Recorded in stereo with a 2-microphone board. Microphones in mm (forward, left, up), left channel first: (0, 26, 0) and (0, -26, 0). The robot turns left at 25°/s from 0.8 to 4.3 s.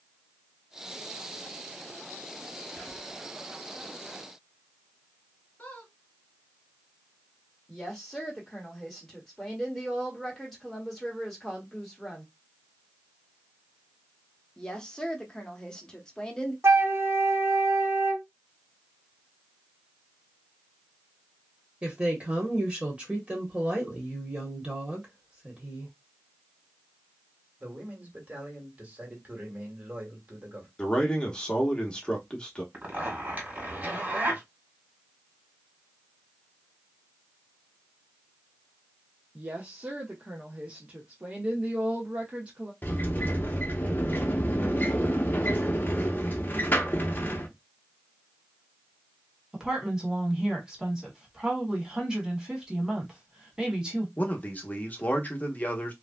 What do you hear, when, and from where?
2.8 s whispering: 30° left (ahead or behind), 1.0 m; by 3.2 s 25° left (ahead or behind), 1.0 m
5.6 s a squeak: 30° left (ahead or behind), 1.0 m
7.7 s a woman speaking: 5° left (ahead or behind), 1.1 m
14.6 s a woman speaking: 15° left (ahead or behind), 0.8 m
16.6 s a flute: 60° right (ahead or behind), 0.6 m
21.8 s a woman speaking: 20° right (ahead or behind), 1.0 m
27.6 s a man speaking: 30° right (ahead or behind), 1.7 m
30.8 s a man speaking: 20° left (ahead or behind), 0.9 m
32.7 s a zipper: 30° right (ahead or behind), 2.0 m
39.4 s a woman speaking: 25° right (ahead or behind), 0.7 m
42.8 s a sliding door: 40° left (ahead or behind), 0.6 m
49.5 s a woman speaking: 10° right (ahead or behind), 1.5 m
54.2 s a man speaking: 35° left (ahead or behind), 0.8 m